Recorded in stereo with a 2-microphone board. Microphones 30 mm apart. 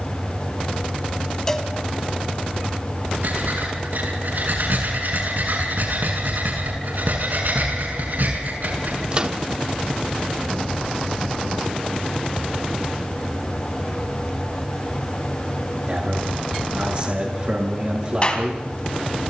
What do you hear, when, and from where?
1.5 s a cowbell: 20° left (ahead or behind), 1.6 m
3.2 s breathing: 70° right (ahead or behind), 6.5 m
9.1 s a microwave: 30° right (ahead or behind), 1.1 m
15.8 s a man speaking: 30° right (ahead or behind), 9.5 m
18.2 s a clap: 30° left (ahead or behind), 3.5 m